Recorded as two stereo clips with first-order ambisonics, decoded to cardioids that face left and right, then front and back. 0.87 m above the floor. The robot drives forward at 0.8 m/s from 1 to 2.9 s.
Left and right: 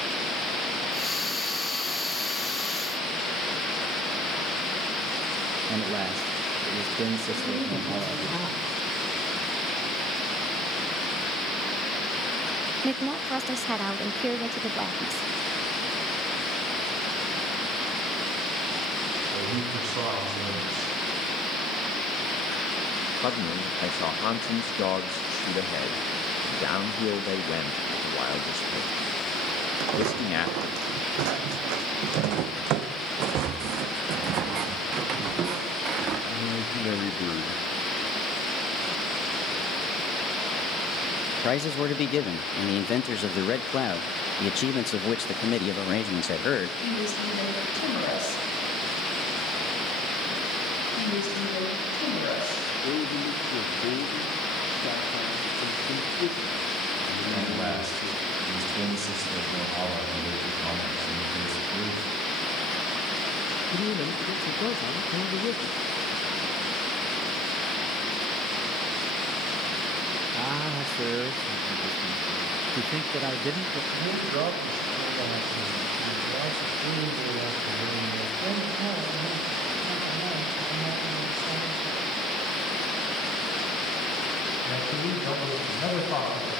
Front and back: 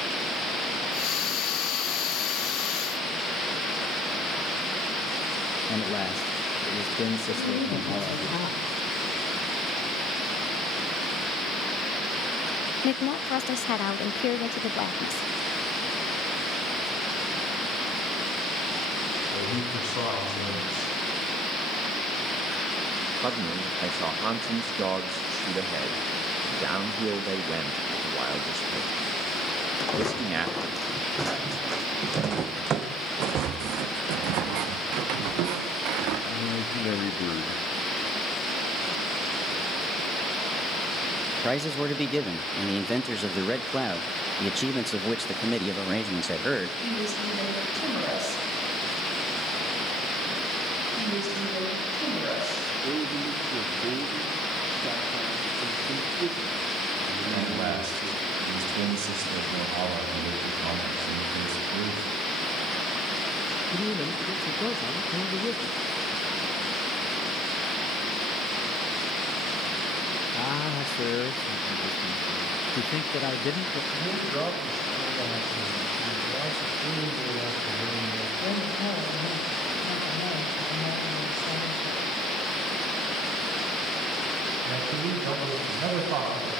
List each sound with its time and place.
5.7 s a man speaking: 45° right, 1.1 m
7.3 s a woman speaking: 5° left, 3 m
12.8 s a woman speaking: 10° right, 0.9 m
19.3 s a man speaking: 40° right, 9 m
23.2 s a man speaking: 115° left, 1.0 m
29.8 s footsteps: 60° right, 2 m; by 36.2 s 150° right, 5 m
36.3 s a man speaking: 45° left, 1.2 m
41.4 s a man speaking: 95° left, 0.6 m
46.8 s a woman speaking: 80° left, 5.5 m
51.0 s a woman speaking: 90° left, 6 m
52.8 s a man speaking: 115° left, 2 m
57.3 s a man speaking: 165° right, 4.5 m
63.7 s a man speaking: 75° left, 1.2 m
70.3 s a man speaking: 30° right, 0.7 m
73.9 s a man speaking: 95° right, 5.5 m
78.4 s a woman speaking: 35° right, 5 m
84.7 s a man speaking: 140° left, 6.5 m